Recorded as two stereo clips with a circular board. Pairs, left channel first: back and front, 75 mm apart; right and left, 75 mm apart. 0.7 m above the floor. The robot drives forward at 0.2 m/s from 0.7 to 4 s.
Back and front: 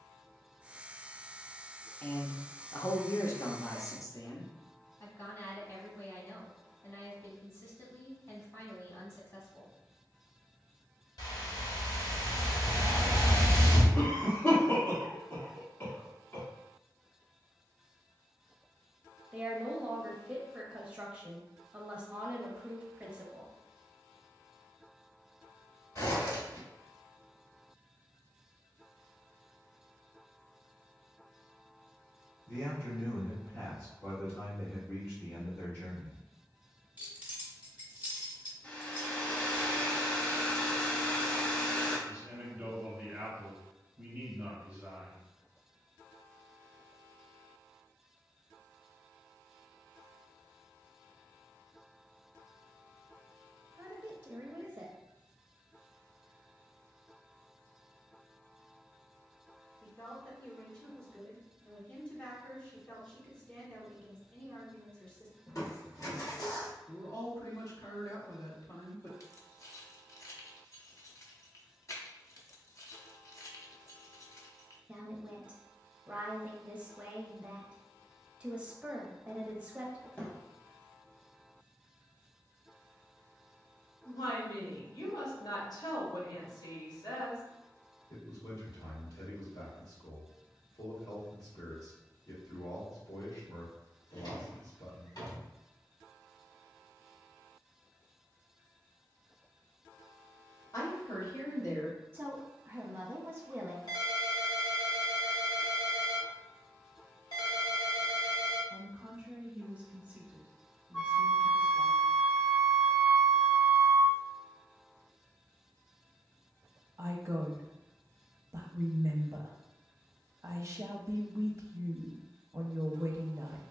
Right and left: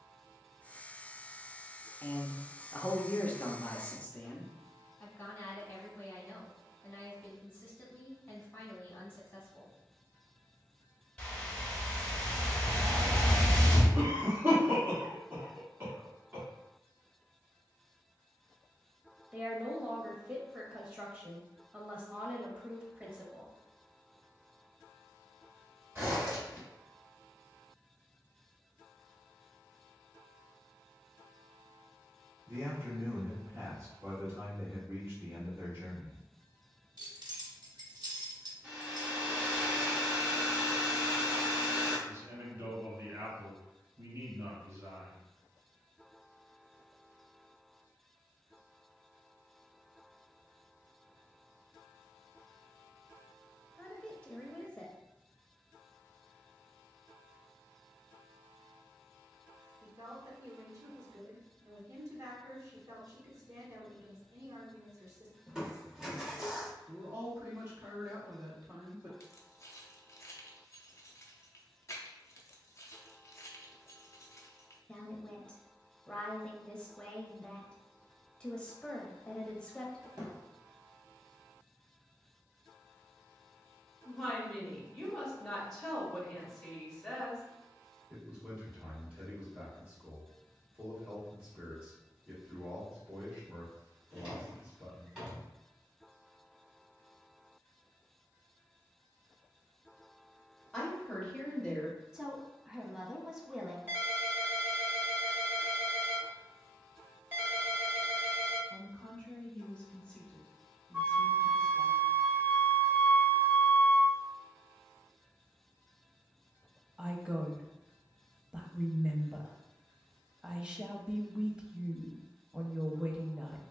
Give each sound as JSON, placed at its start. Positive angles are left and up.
{"t": 2.0, "sound": "a man speaking", "azimuth_deg": -130, "distance_m": 0.5}
{"t": 5.0, "sound": "a woman speaking", "azimuth_deg": -150, "distance_m": 1.2}
{"t": 11.2, "sound": "a whoosh", "azimuth_deg": -165, "distance_m": 0.9}
{"t": 13.9, "sound": "a cough", "azimuth_deg": 130, "distance_m": 1.6}
{"t": 19.3, "sound": "a woman speaking", "azimuth_deg": 50, "distance_m": 0.8}
{"t": 25.9, "sound": "a zipper", "azimuth_deg": 145, "distance_m": 2.0}
{"t": 32.5, "sound": "a man speaking", "azimuth_deg": 130, "distance_m": 1.2}
{"t": 37.0, "sound": "keys jangling", "azimuth_deg": 70, "distance_m": 0.8}
{"t": 38.6, "sound": "a hair dryer", "azimuth_deg": 140, "distance_m": 0.9}
{"t": 42.1, "sound": "a man speaking", "azimuth_deg": 65, "distance_m": 1.5}
{"t": 53.8, "sound": "a woman speaking", "azimuth_deg": -30, "distance_m": 0.5}
{"t": 59.8, "sound": "a woman speaking", "azimuth_deg": 105, "distance_m": 1.3}
{"t": 65.5, "sound": "crushing", "azimuth_deg": 170, "distance_m": 0.9}
{"t": 66.9, "sound": "a man speaking", "azimuth_deg": 150, "distance_m": 1.2}
{"t": 69.2, "sound": "keys jangling", "azimuth_deg": -140, "distance_m": 0.6}
{"t": 74.9, "sound": "a woman speaking", "azimuth_deg": -35, "distance_m": 0.6}
{"t": 80.2, "sound": "a thud", "azimuth_deg": 110, "distance_m": 1.5}
{"t": 84.0, "sound": "a woman speaking", "azimuth_deg": -175, "distance_m": 1.3}
{"t": 88.1, "sound": "a man speaking", "azimuth_deg": 160, "distance_m": 1.5}
{"t": 94.1, "sound": "a drawer", "azimuth_deg": 175, "distance_m": 1.9}
{"t": 100.7, "sound": "a woman speaking", "azimuth_deg": -170, "distance_m": 1.2}
{"t": 102.1, "sound": "a woman speaking", "azimuth_deg": 20, "distance_m": 0.8}
{"t": 103.9, "sound": "a ringtone", "azimuth_deg": 155, "distance_m": 1.5}
{"t": 108.7, "sound": "a woman speaking", "azimuth_deg": -35, "distance_m": 1.1}
{"t": 110.9, "sound": "a flute", "azimuth_deg": 160, "distance_m": 1.1}
{"t": 117.0, "sound": "a woman speaking", "azimuth_deg": 20, "distance_m": 0.6}